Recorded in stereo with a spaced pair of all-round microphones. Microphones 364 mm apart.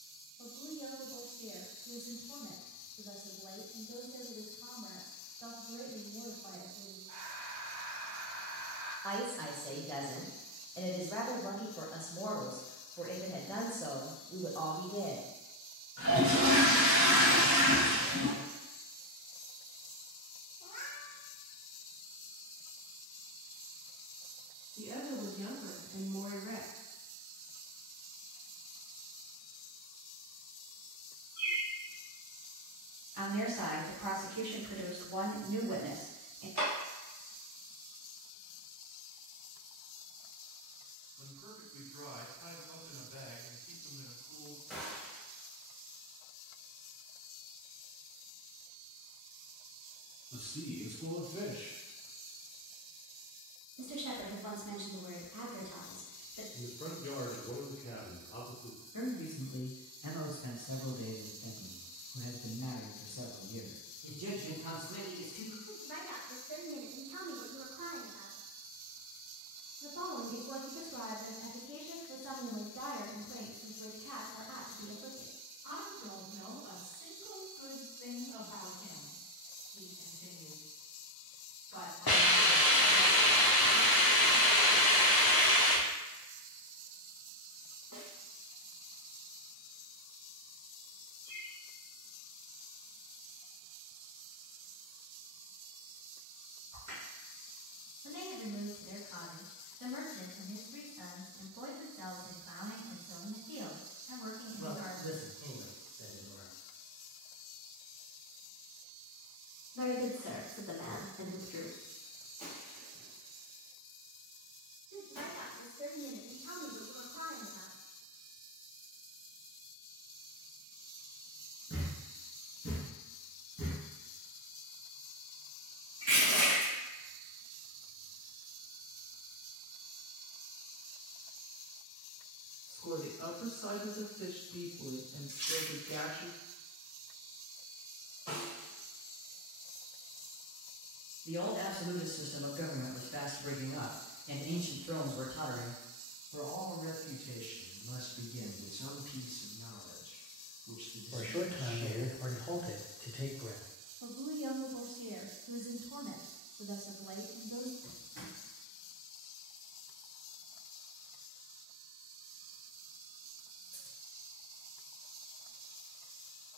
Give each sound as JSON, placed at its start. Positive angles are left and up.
{"t": 0.4, "sound": "a woman speaking", "side_deg": 5, "distance_m": 1.1}
{"t": 7.1, "sound": "breathing", "side_deg": -65, "distance_m": 1.0}
{"t": 9.0, "sound": "a woman speaking", "side_deg": 5, "distance_m": 0.8}
{"t": 16.0, "sound": "a toilet flushing", "side_deg": -35, "distance_m": 0.9}
{"t": 20.6, "sound": "a cat meowing", "side_deg": -25, "distance_m": 0.8}
{"t": 24.8, "sound": "a woman speaking", "side_deg": -60, "distance_m": 2.0}
{"t": 31.4, "sound": "a bird", "side_deg": -50, "distance_m": 1.6}
{"t": 33.2, "sound": "a woman speaking", "side_deg": -90, "distance_m": 1.2}
{"t": 36.6, "sound": "a clap", "side_deg": -45, "distance_m": 1.1}
{"t": 41.2, "sound": "a man speaking", "side_deg": -55, "distance_m": 1.6}
{"t": 44.7, "sound": "a gunshot", "side_deg": 0, "distance_m": 0.7}
{"t": 50.3, "sound": "a man speaking", "side_deg": -20, "distance_m": 1.0}
{"t": 53.8, "sound": "a woman speaking", "side_deg": -55, "distance_m": 1.0}
{"t": 56.5, "sound": "a man speaking", "side_deg": 20, "distance_m": 0.6}
{"t": 58.9, "sound": "a man speaking", "side_deg": 60, "distance_m": 0.7}
{"t": 64.0, "sound": "a man speaking", "side_deg": -75, "distance_m": 0.9}
{"t": 65.7, "sound": "a woman speaking", "side_deg": -75, "distance_m": 1.0}
{"t": 69.8, "sound": "a woman speaking", "side_deg": -35, "distance_m": 0.6}
{"t": 75.6, "sound": "a woman speaking", "side_deg": -45, "distance_m": 1.7}
{"t": 82.1, "sound": "a hiss", "side_deg": 75, "distance_m": 0.6}
{"t": 87.9, "sound": "a snare drum", "side_deg": -65, "distance_m": 0.8}
{"t": 91.2, "sound": "a bird", "side_deg": -45, "distance_m": 1.9}
{"t": 96.7, "sound": "a crack", "side_deg": -50, "distance_m": 1.2}
{"t": 98.0, "sound": "a woman speaking", "side_deg": -80, "distance_m": 1.6}
{"t": 104.6, "sound": "a man speaking", "side_deg": -50, "distance_m": 0.8}
{"t": 109.8, "sound": "a woman speaking", "side_deg": -45, "distance_m": 1.3}
{"t": 112.4, "sound": "a gunshot", "side_deg": 0, "distance_m": 0.9}
{"t": 114.9, "sound": "a woman speaking", "side_deg": -60, "distance_m": 1.8}
{"t": 121.7, "sound": "a thud", "side_deg": -35, "distance_m": 0.8}
{"t": 126.0, "sound": "crushing", "side_deg": -35, "distance_m": 1.7}
{"t": 132.7, "sound": "a woman speaking", "side_deg": 45, "distance_m": 0.7}
{"t": 135.3, "sound": "a splash", "side_deg": -30, "distance_m": 0.9}
{"t": 138.3, "sound": "a snare drum", "side_deg": -15, "distance_m": 0.9}
{"t": 141.2, "sound": "a man speaking", "side_deg": -35, "distance_m": 1.9}
{"t": 146.3, "sound": "a man speaking", "side_deg": -75, "distance_m": 1.3}
{"t": 151.1, "sound": "a man speaking", "side_deg": 5, "distance_m": 0.6}
{"t": 154.0, "sound": "a woman speaking", "side_deg": -65, "distance_m": 0.5}
{"t": 157.8, "sound": "a drawer", "side_deg": -60, "distance_m": 1.4}
{"t": 163.7, "sound": "scissors", "side_deg": 25, "distance_m": 0.8}